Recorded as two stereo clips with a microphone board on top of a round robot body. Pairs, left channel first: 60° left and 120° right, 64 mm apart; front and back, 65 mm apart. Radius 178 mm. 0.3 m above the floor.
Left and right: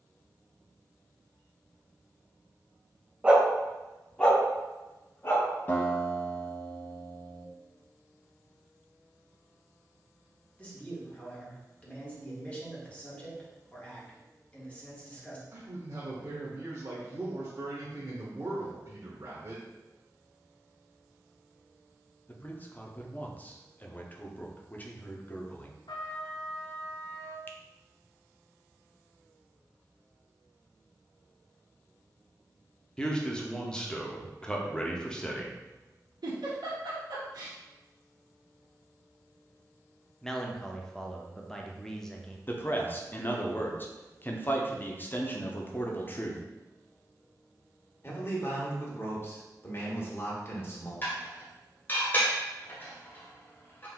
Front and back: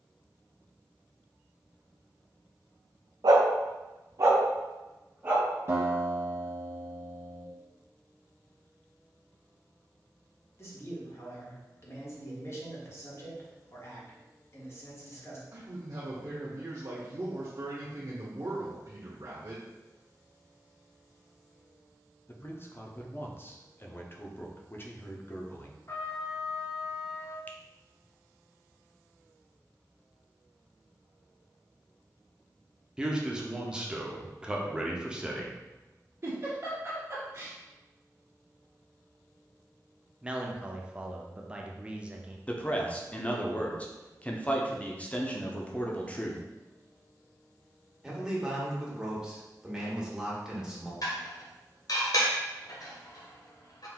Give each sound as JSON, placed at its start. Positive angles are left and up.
{"t": 3.2, "sound": "a dog barking", "azimuth_deg": 170, "distance_m": 0.6}
{"t": 5.7, "sound": "a guitar", "azimuth_deg": 125, "distance_m": 0.6}
{"t": 10.6, "sound": "a man speaking", "azimuth_deg": 5, "distance_m": 1.9}
{"t": 15.5, "sound": "a man speaking", "azimuth_deg": -155, "distance_m": 1.4}
{"t": 22.3, "sound": "a man speaking", "azimuth_deg": 20, "distance_m": 0.9}
{"t": 25.9, "sound": "a trumpet", "azimuth_deg": 50, "distance_m": 0.6}
{"t": 27.5, "sound": "a finger snap", "azimuth_deg": 35, "distance_m": 0.7}
{"t": 33.0, "sound": "a man speaking", "azimuth_deg": 120, "distance_m": 1.0}
{"t": 36.2, "sound": "a giggle", "azimuth_deg": -125, "distance_m": 1.7}
{"t": 40.2, "sound": "a man speaking", "azimuth_deg": 130, "distance_m": 0.9}
{"t": 42.5, "sound": "a man speaking", "azimuth_deg": 50, "distance_m": 0.9}
{"t": 48.0, "sound": "a man speaking", "azimuth_deg": 100, "distance_m": 1.7}
{"t": 51.0, "sound": "dishes clattering", "azimuth_deg": 5, "distance_m": 1.3}